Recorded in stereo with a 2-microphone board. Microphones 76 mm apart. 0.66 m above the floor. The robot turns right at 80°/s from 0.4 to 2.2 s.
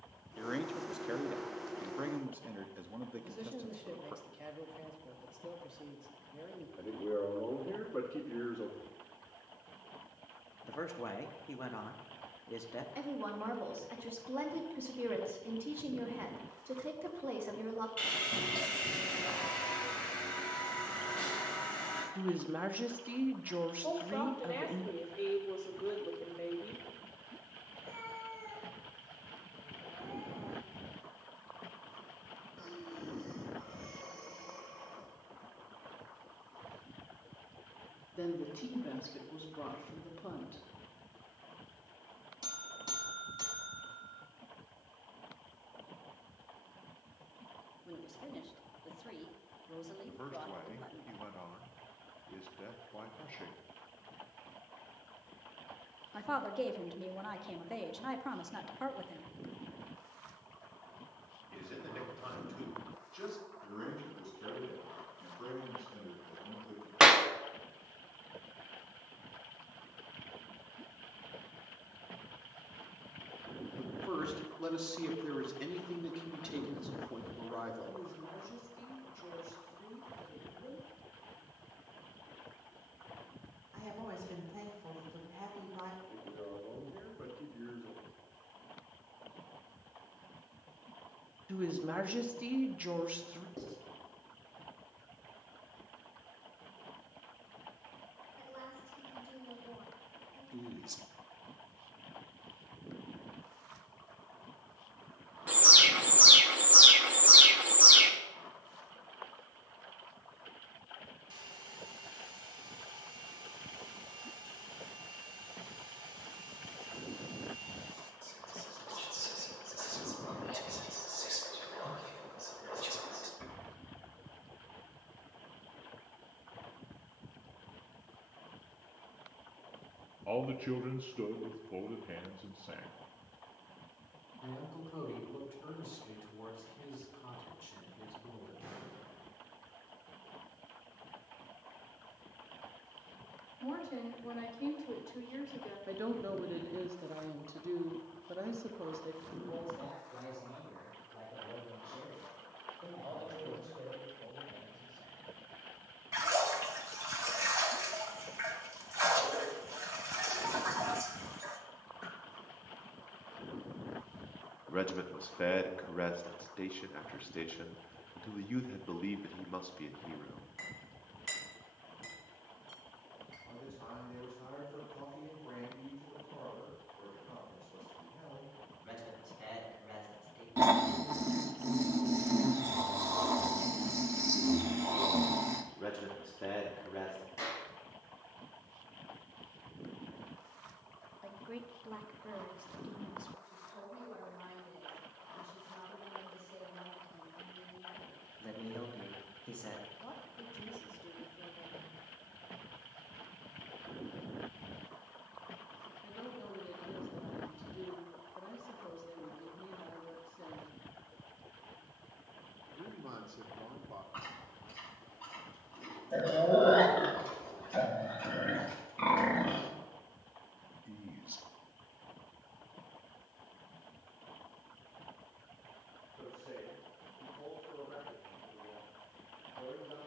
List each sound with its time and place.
0.4 s a man speaking: 10° left (ahead or behind), 0.5 m; by 4.2 s 25° right (ahead or behind), 0.5 m
3.2 s a man speaking: 10° right (ahead or behind), 1.1 m
6.8 s a man speaking: 10° left (ahead or behind), 1.2 m
10.7 s a man speaking: 40° left (ahead or behind), 0.8 m
12.9 s a woman speaking: 30° right (ahead or behind), 1.1 m
18.0 s sawing: 15° left (ahead or behind), 2 m
22.1 s a woman speaking: 20° right (ahead or behind), 0.5 m
23.8 s a woman speaking: 15° left (ahead or behind), 1.4 m
27.7 s a cat meowing: 30° right (ahead or behind), 3 m
32.6 s breathing: 5° left (ahead or behind), 3.5 m
38.1 s a woman speaking: 30° left (ahead or behind), 1.2 m
42.4 s a buzzer: 80° right, 1.4 m
47.9 s a woman speaking: centre (ahead or behind), 0.9 m
50.1 s a man speaking: 20° left (ahead or behind), 0.7 m
56.1 s a woman speaking: 5° right (ahead or behind), 0.6 m
61.5 s a man speaking: 5° right (ahead or behind), 4 m
63.6 s a man speaking: centre (ahead or behind), 4.5 m
67.0 s a clap: 10° right (ahead or behind), 0.6 m
73.8 s a man speaking: 10° right (ahead or behind), 1.5 m
77.8 s a woman speaking: 35° left (ahead or behind), 3 m
83.7 s a woman speaking: 40° right (ahead or behind), 1.8 m
86.0 s a man speaking: 10° right (ahead or behind), 1.3 m
91.5 s a woman speaking: 20° right (ahead or behind), 0.7 m
93.6 s writing: 60° right (ahead or behind), 2 m
98.4 s a woman speaking: 35° right (ahead or behind), 3 m
100.5 s a man speaking: 55° right (ahead or behind), 0.9 m
105.5 s an alarm: 20° right (ahead or behind), 0.7 m
111.3 s a hair dryer: 80° right, 0.9 m
118.2 s whispering: 30° left (ahead or behind), 3.5 m
123.4 s an explosion: 15° left (ahead or behind), 1.4 m
130.3 s a man speaking: 20° right (ahead or behind), 0.5 m
134.4 s a man speaking: 25° left (ahead or behind), 2 m
138.6 s an explosion: 20° left (ahead or behind), 4 m
143.6 s a woman speaking: 40° left (ahead or behind), 1.8 m
145.9 s a woman speaking: 40° right (ahead or behind), 0.7 m
149.2 s a man speaking: 20° left (ahead or behind), 2 m
153.0 s a man speaking: 60° right (ahead or behind), 2.5 m
156.1 s a splash: 40° right (ahead or behind), 0.9 m
162.0 s a whoosh: 5° right (ahead or behind), 4 m
164.7 s a man speaking: 20° left (ahead or behind), 0.6 m
170.6 s a clink: centre (ahead or behind), 3.5 m
173.5 s a man speaking: 20° left (ahead or behind), 3 m
178.8 s a man speaking: 10° right (ahead or behind), 4.5 m
180.6 s snoring: 40° right (ahead or behind), 0.6 m
185.8 s a man speaking: 20° left (ahead or behind), 1.0 m
187.4 s a clap: 35° left (ahead or behind), 4.5 m
191.2 s a woman speaking: 15° right (ahead or behind), 0.8 m
193.4 s a woman speaking: 15° right (ahead or behind), 3 m
198.4 s a man speaking: 20° left (ahead or behind), 1.0 m
200.0 s a woman speaking: 35° left (ahead or behind), 1.3 m
206.0 s a woman speaking: 25° left (ahead or behind), 1.5 m
212.8 s a man speaking: 60° right (ahead or behind), 1.1 m
214.1 s chewing: 25° left (ahead or behind), 1.5 m
220.8 s a man speaking: 25° right (ahead or behind), 0.7 m
226.2 s a man speaking: 35° left (ahead or behind), 3 m